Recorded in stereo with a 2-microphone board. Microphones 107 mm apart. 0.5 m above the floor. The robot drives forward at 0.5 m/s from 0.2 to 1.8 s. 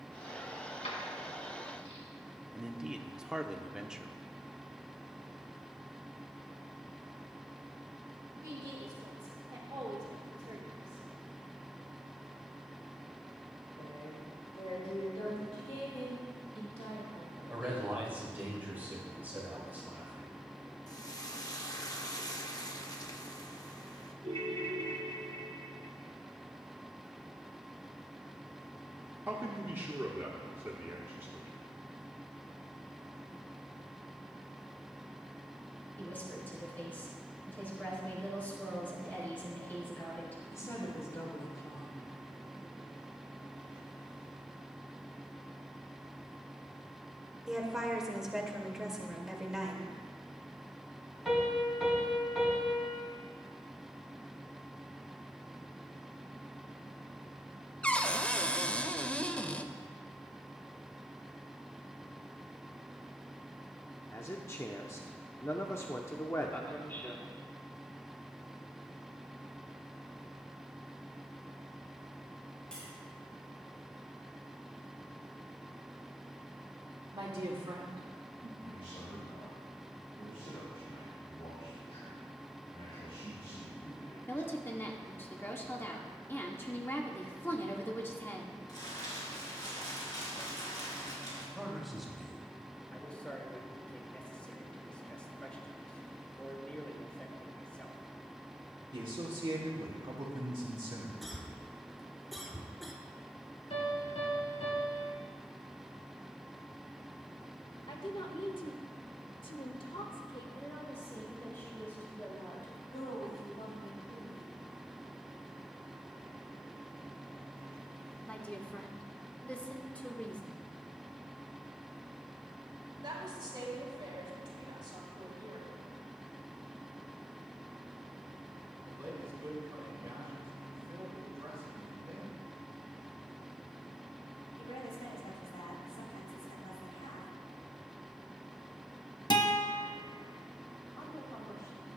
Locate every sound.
0.6 s keys jangling: 75° left (ahead or behind), 2.5 m; by 2.0 s 65° left (ahead or behind), 2.5 m
2.5 s a man speaking: 5° right (ahead or behind), 0.7 m
8.4 s a woman speaking: 35° right (ahead or behind), 1.3 m
13.8 s a woman speaking: 75° left (ahead or behind), 3.5 m
15.5 s a woman speaking: 70° left (ahead or behind), 3 m
17.5 s a man speaking: 15° right (ahead or behind), 4 m
20.9 s frying: 35° left (ahead or behind), 0.8 m
24.2 s a ringtone: 70° right (ahead or behind), 2 m
29.3 s a man speaking: 20° right (ahead or behind), 1.1 m
36.0 s a woman speaking: 20° left (ahead or behind), 5 m
40.5 s a woman speaking: 30° left (ahead or behind), 3.5 m
47.5 s a woman speaking: 5° right (ahead or behind), 1.8 m
51.2 s a piano: 5° right (ahead or behind), 3 m
57.8 s a cupboard door: 10° left (ahead or behind), 0.6 m
64.1 s a man speaking: 25° left (ahead or behind), 0.7 m
66.5 s a man speaking: 20° left (ahead or behind), 1.0 m
72.7 s tapping: 10° left (ahead or behind), 5.5 m
77.1 s a woman speaking: 40° right (ahead or behind), 1.5 m
78.6 s a man speaking: 65° left (ahead or behind), 3 m
84.3 s a woman speaking: 20° left (ahead or behind), 1.2 m
88.7 s crumpling: 40° left (ahead or behind), 4 m
91.5 s a man speaking: centre (ahead or behind), 1.9 m
92.9 s a man speaking: 10° left (ahead or behind), 1.7 m
98.9 s a man speaking: 40° right (ahead or behind), 1.8 m
101.2 s a cough: centre (ahead or behind), 1.9 m
103.7 s a piano: 70° left (ahead or behind), 2.5 m
107.9 s a woman speaking: 50° left (ahead or behind), 1.4 m
110.5 s a woman speaking: 20° left (ahead or behind), 2 m
112.9 s a woman speaking: 75° left (ahead or behind), 4.5 m
118.2 s a woman speaking: 15° left (ahead or behind), 1.0 m
123.0 s a woman speaking: 45° right (ahead or behind), 3 m
128.8 s a man speaking: 25° right (ahead or behind), 4.5 m
134.6 s a woman speaking: 70° left (ahead or behind), 3.5 m
139.3 s a guitar: 45° left (ahead or behind), 1.0 m
141.0 s a woman speaking: 35° left (ahead or behind), 4 m